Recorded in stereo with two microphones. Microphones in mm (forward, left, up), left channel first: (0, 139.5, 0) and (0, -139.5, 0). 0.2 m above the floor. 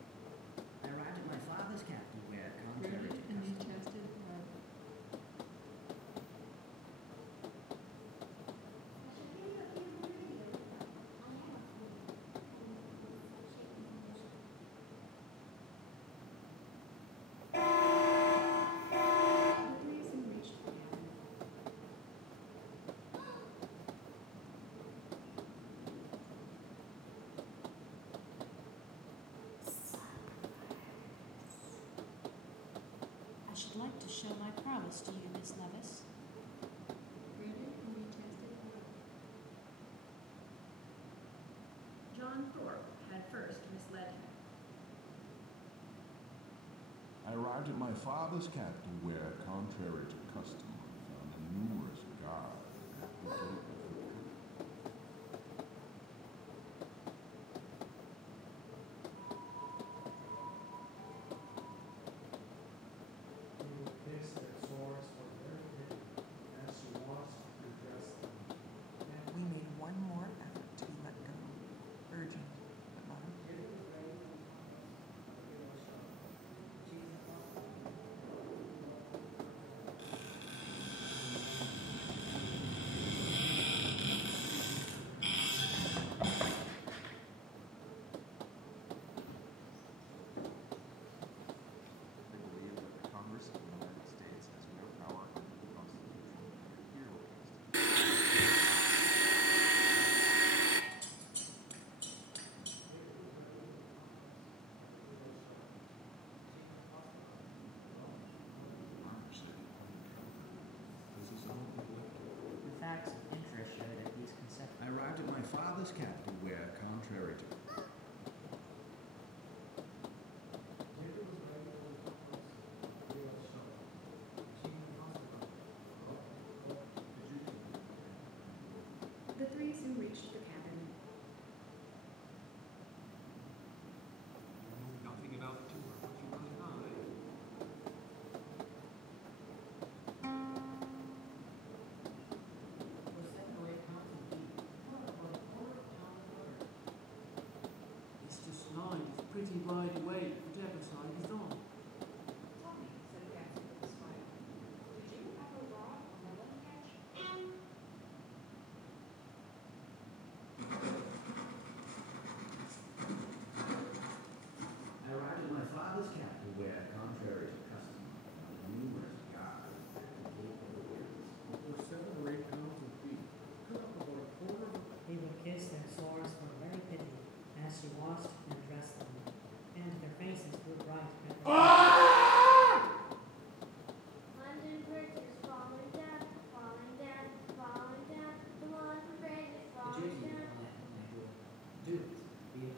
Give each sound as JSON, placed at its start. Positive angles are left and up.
{"t": 0.8, "sound": "a man speaking", "side_deg": -35, "distance_m": 1.3}
{"t": 2.8, "sound": "a woman speaking", "side_deg": -30, "distance_m": 1.5}
{"t": 9.0, "sound": "a woman speaking", "side_deg": -35, "distance_m": 2.5}
{"t": 11.2, "sound": "a woman speaking", "side_deg": 70, "distance_m": 5.5}
{"t": 17.5, "sound": "a buzzer", "side_deg": 40, "distance_m": 2.5}
{"t": 19.6, "sound": "a woman speaking", "side_deg": -50, "distance_m": 1.5}
{"t": 23.1, "sound": "a squeak", "side_deg": -85, "distance_m": 8.0}
{"t": 29.6, "sound": "whispering", "side_deg": -10, "distance_m": 1.6}
{"t": 33.5, "sound": "a woman speaking", "side_deg": 25, "distance_m": 1.3}
{"t": 37.4, "sound": "a woman speaking", "side_deg": -40, "distance_m": 2.5}
{"t": 42.1, "sound": "a woman speaking", "side_deg": -55, "distance_m": 3.0}
{"t": 47.2, "sound": "a man speaking", "side_deg": -20, "distance_m": 1.0}
{"t": 53.2, "sound": "a squeak", "side_deg": -25, "distance_m": 3.0}
{"t": 59.1, "sound": "a piano", "side_deg": 40, "distance_m": 1.3}
{"t": 63.6, "sound": "a man speaking", "side_deg": 15, "distance_m": 3.5}
{"t": 69.3, "sound": "a woman speaking", "side_deg": 15, "distance_m": 1.1}
{"t": 73.4, "sound": "a man speaking", "side_deg": -40, "distance_m": 3.5}
{"t": 80.0, "sound": "a squeak", "side_deg": 45, "distance_m": 4.0}
{"t": 85.7, "sound": "running footsteps", "side_deg": -5, "distance_m": 8.0}
{"t": 89.2, "sound": "running footsteps", "side_deg": 65, "distance_m": 1.5}
{"t": 92.3, "sound": "a man speaking", "side_deg": -15, "distance_m": 1.2}
{"t": 97.7, "sound": "a blender", "side_deg": -55, "distance_m": 0.9}
{"t": 100.9, "sound": "scissors", "side_deg": -45, "distance_m": 2.0}
{"t": 102.9, "sound": "a man speaking", "side_deg": -75, "distance_m": 8.0}
{"t": 109.0, "sound": "a man speaking", "side_deg": 20, "distance_m": 2.5}
{"t": 112.6, "sound": "a man speaking", "side_deg": 10, "distance_m": 1.2}
{"t": 114.8, "sound": "a man speaking", "side_deg": 40, "distance_m": 1.3}
{"t": 117.7, "sound": "a squeak", "side_deg": 50, "distance_m": 1.2}
{"t": 120.9, "sound": "a man speaking", "side_deg": -80, "distance_m": 8.5}
{"t": 127.2, "sound": "a man speaking", "side_deg": -55, "distance_m": 3.0}
{"t": 129.3, "sound": "a woman speaking", "side_deg": -45, "distance_m": 3.0}
{"t": 134.6, "sound": "a man speaking", "side_deg": 0, "distance_m": 2.0}
{"t": 140.2, "sound": "a guitar", "side_deg": -10, "distance_m": 0.7}
{"t": 143.1, "sound": "a man speaking", "side_deg": 80, "distance_m": 7.0}
{"t": 148.2, "sound": "a woman speaking", "side_deg": 10, "distance_m": 2.5}
{"t": 152.6, "sound": "a woman speaking", "side_deg": -10, "distance_m": 8.0}
{"t": 157.1, "sound": "a violin", "side_deg": -25, "distance_m": 0.6}
{"t": 160.6, "sound": "writing", "side_deg": 45, "distance_m": 1.8}
{"t": 165.0, "sound": "a man speaking", "side_deg": -75, "distance_m": 4.5}
{"t": 171.6, "sound": "a man speaking", "side_deg": 40, "distance_m": 2.5}
{"t": 175.1, "sound": "a man speaking", "side_deg": 30, "distance_m": 5.0}
{"t": 181.4, "sound": "a scream", "side_deg": 0, "distance_m": 6.0}
{"t": 184.3, "sound": "singing", "side_deg": 0, "distance_m": 7.0}
{"t": 189.8, "sound": "a man speaking", "side_deg": -40, "distance_m": 5.5}